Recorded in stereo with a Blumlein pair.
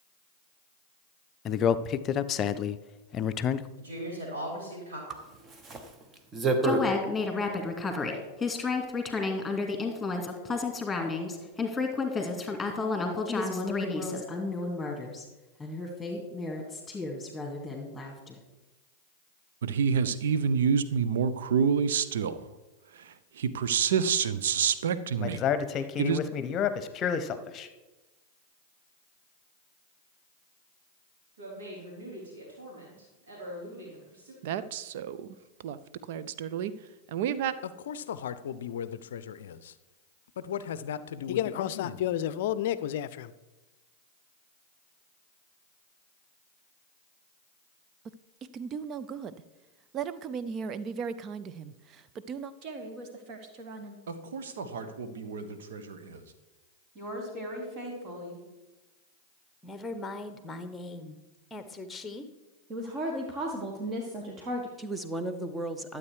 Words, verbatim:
And the girl picked it up sadly and returned. Juniors had all received copies. Joeg made a rapid recovery, his strength returning under the influence of pleasant surroundings and frequent visits from Ethel and Uncle John's three nieces. Unknown martyrs, and her fate merits tears rather than laughter. But he has even used me more cruelly still. He persists in suspecting me. My desire to take Katie with me to Europe is purely selfish. To have made her nudity a torment, ever eluding the pursuit. That's so, Bluff declared sturdily. And we've had... Of course the heart will be where the treasure is. But what has that to do he with... He got across that field as if old Nick was after him. But it can do no good. Let him come in here and be very kind to him. But do not... Jerry was the first to run him. Of course the heart will be where the treasure is. Yours very faithfully. Never mind my name, answered she. It was hardly possible to miss such a target. She was one of the world's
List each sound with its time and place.
1.4 s a man speaking: 30° left, 0.6 m
3.8 s a woman speaking: 65° right, 6 m
5.1 s a zipper: 20° right, 1.2 m
6.6 s a woman speaking: 10° left, 2.5 m
13.2 s a woman speaking: 5° left, 2.5 m
19.6 s a man speaking: 60° right, 0.6 m
25.2 s a man speaking: 30° left, 1.0 m
31.4 s a woman speaking: 65° right, 3.5 m
34.4 s a woman speaking: 50° right, 0.6 m
37.6 s a man speaking: 60° left, 0.5 m
41.3 s a man speaking: 55° left, 0.5 m
48.0 s a woman speaking: 30° right, 0.6 m
52.6 s a woman speaking: 40° right, 1.8 m
54.1 s a man speaking: 60° right, 1.1 m
57.0 s a woman speaking: 45° right, 4 m
59.6 s a woman speaking: 10° left, 1.1 m
62.7 s a woman speaking: 30° right, 1.5 m
64.8 s a woman speaking: 10° right, 0.9 m